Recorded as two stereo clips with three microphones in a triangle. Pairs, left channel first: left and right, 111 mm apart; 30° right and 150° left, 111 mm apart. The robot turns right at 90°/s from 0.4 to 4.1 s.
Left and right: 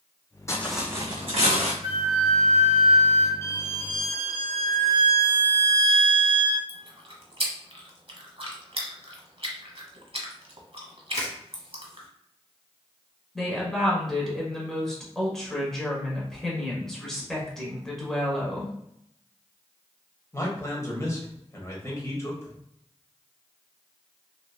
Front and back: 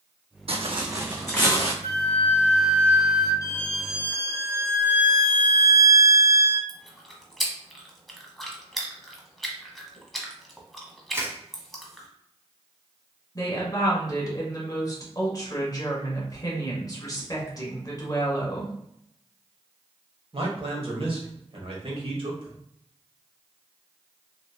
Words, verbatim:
They abounded in the most ultra-German opinions respecting the duello. My plans are missing, and I think he took them.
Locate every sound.
0.5 s footsteps: 150° left, 0.7 m; by 1.7 s 70° right, 1.5 m
1.8 s a flute: 45° right, 1.5 m; by 3.3 s 90° left, 1.5 m
3.4 s a violin: 25° left, 0.6 m; by 6.6 s 85° left, 0.6 m
6.7 s chewing: 120° right, 0.8 m
11.1 s crushing: 85° left, 1.1 m
13.3 s a woman speaking: 5° left, 1.3 m
20.3 s a man speaking: 145° left, 1.3 m